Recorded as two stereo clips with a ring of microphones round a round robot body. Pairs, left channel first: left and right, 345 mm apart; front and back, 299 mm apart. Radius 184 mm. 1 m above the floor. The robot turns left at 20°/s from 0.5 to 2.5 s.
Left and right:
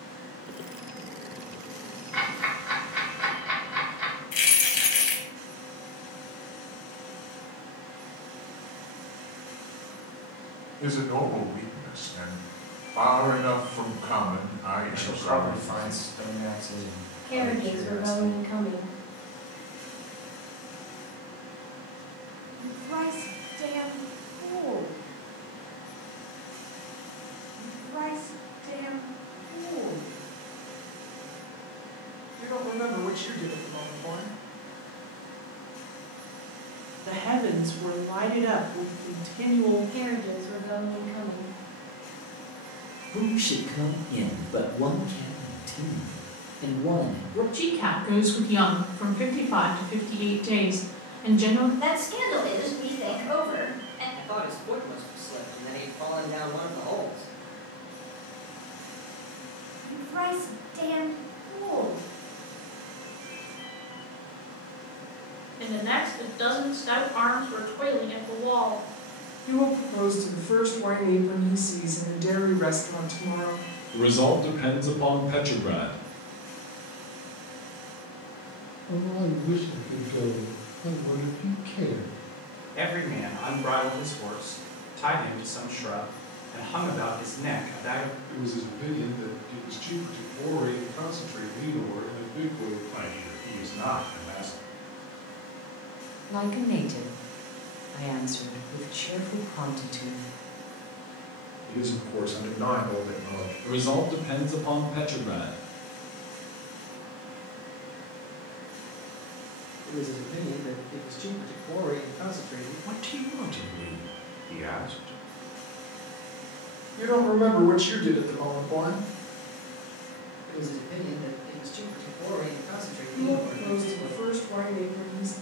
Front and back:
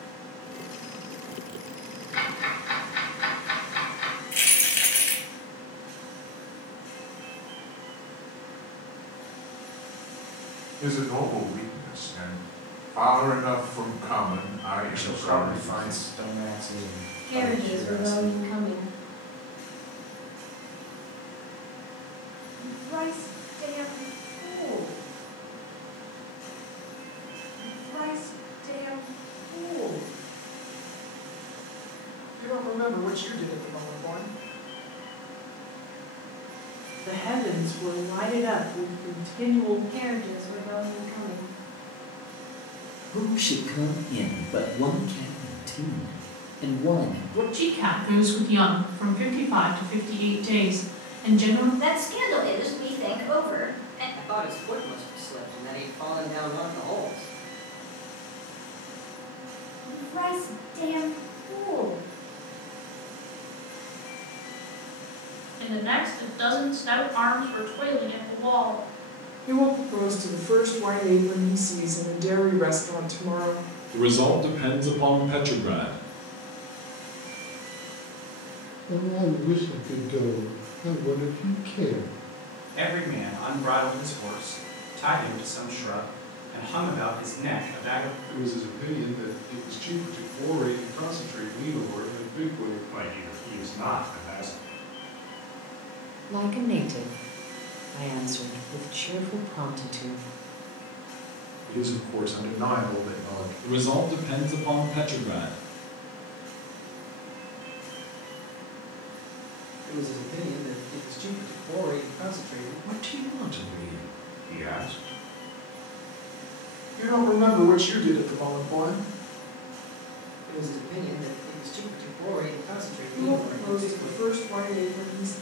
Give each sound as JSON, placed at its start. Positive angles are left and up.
{"t": 2.1, "sound": "ticking", "azimuth_deg": 5, "distance_m": 0.8}
{"t": 4.3, "sound": "keys jangling", "azimuth_deg": 85, "distance_m": 0.7}
{"t": 10.8, "sound": "a man speaking", "azimuth_deg": -160, "distance_m": 1.3}
{"t": 14.9, "sound": "a man speaking", "azimuth_deg": 135, "distance_m": 1.1}
{"t": 17.3, "sound": "a woman speaking", "azimuth_deg": 175, "distance_m": 1.6}
{"t": 22.6, "sound": "a woman speaking", "azimuth_deg": -120, "distance_m": 0.6}
{"t": 27.6, "sound": "a woman speaking", "azimuth_deg": -150, "distance_m": 1.1}
{"t": 32.4, "sound": "a woman speaking", "azimuth_deg": 155, "distance_m": 1.5}
{"t": 37.1, "sound": "a woman speaking", "azimuth_deg": -95, "distance_m": 0.8}
{"t": 39.9, "sound": "a woman speaking", "azimuth_deg": 165, "distance_m": 1.2}
{"t": 43.1, "sound": "a man speaking", "azimuth_deg": 40, "distance_m": 0.7}
{"t": 47.5, "sound": "a woman speaking", "azimuth_deg": 175, "distance_m": 1.5}
{"t": 51.8, "sound": "a woman speaking", "azimuth_deg": -165, "distance_m": 1.8}
{"t": 54.1, "sound": "a man speaking", "azimuth_deg": -155, "distance_m": 1.2}
{"t": 59.8, "sound": "a woman speaking", "azimuth_deg": -65, "distance_m": 1.0}
{"t": 65.6, "sound": "a woman speaking", "azimuth_deg": 155, "distance_m": 1.6}
{"t": 69.5, "sound": "a woman speaking", "azimuth_deg": 105, "distance_m": 0.9}
{"t": 73.9, "sound": "a man speaking", "azimuth_deg": 140, "distance_m": 0.8}
{"t": 78.9, "sound": "a man speaking", "azimuth_deg": 40, "distance_m": 0.8}
{"t": 82.8, "sound": "a man speaking", "azimuth_deg": 150, "distance_m": 1.8}
{"t": 88.3, "sound": "a man speaking", "azimuth_deg": 165, "distance_m": 1.5}
{"t": 92.9, "sound": "a man speaking", "azimuth_deg": -170, "distance_m": 1.7}
{"t": 96.3, "sound": "a woman speaking", "azimuth_deg": 110, "distance_m": 0.7}
{"t": 101.7, "sound": "a man speaking", "azimuth_deg": 145, "distance_m": 0.7}
{"t": 103.6, "sound": "a man speaking", "azimuth_deg": 120, "distance_m": 1.1}
{"t": 109.9, "sound": "a man speaking", "azimuth_deg": 145, "distance_m": 1.3}
{"t": 112.8, "sound": "a man speaking", "azimuth_deg": -175, "distance_m": 0.5}
{"t": 117.0, "sound": "a woman speaking", "azimuth_deg": -170, "distance_m": 1.6}
{"t": 120.5, "sound": "a man speaking", "azimuth_deg": 145, "distance_m": 1.1}
{"t": 123.2, "sound": "a woman speaking", "azimuth_deg": 150, "distance_m": 1.4}